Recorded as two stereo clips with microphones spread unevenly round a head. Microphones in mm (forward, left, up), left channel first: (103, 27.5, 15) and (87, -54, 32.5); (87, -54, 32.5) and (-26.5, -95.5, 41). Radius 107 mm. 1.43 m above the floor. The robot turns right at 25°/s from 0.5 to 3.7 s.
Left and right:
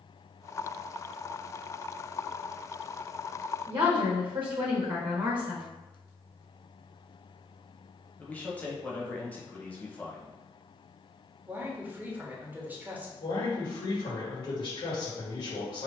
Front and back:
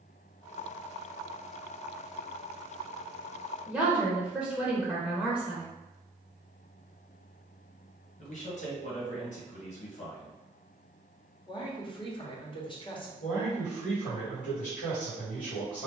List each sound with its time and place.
3.7 s a woman speaking: 75° right, 1.1 m
8.2 s a man speaking: 10° left, 1.4 m
11.5 s a man speaking: 30° right, 1.2 m
13.2 s a man speaking: 50° left, 1.7 m